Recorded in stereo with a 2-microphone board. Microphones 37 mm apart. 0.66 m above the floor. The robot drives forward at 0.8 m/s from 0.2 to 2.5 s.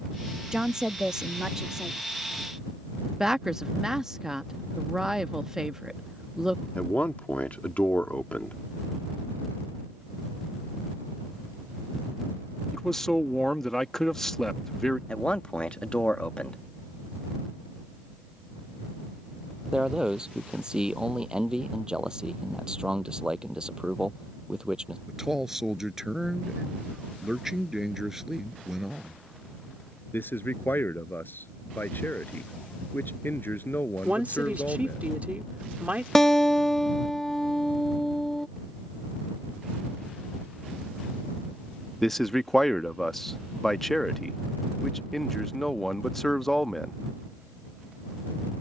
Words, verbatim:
John said this in much excitement. Backers of Mascot, the rival favorite, looked. At one point, a door opened. It was so warm that I could have slept very... At one point, a door opened. There are those who can see only envy and jealousy in that strong dislike and disapproval with which... The tall soldier turned and, lurching dangerously, went on. This is required of us by charity, which injures no one. One city's chief deity might... This is required of us by charity, which injures no one but serves all men.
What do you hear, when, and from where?
0.5 s a woman speaking: 20° right (ahead or behind); by 2.0 s 15° right (ahead or behind)
3.1 s a woman speaking: 20° right (ahead or behind)
6.8 s a man speaking: 40° left (ahead or behind)
12.7 s a man speaking: 10° left (ahead or behind)
15.1 s a man speaking: 30° left (ahead or behind)
19.7 s a man speaking: 25° right (ahead or behind)
25.1 s a man speaking: 10° right (ahead or behind)
30.1 s a man speaking: 65° left (ahead or behind)
34.0 s a woman speaking: 40° right (ahead or behind)
36.1 s a guitar: 10° left (ahead or behind)
42.0 s a man speaking: 5° left (ahead or behind)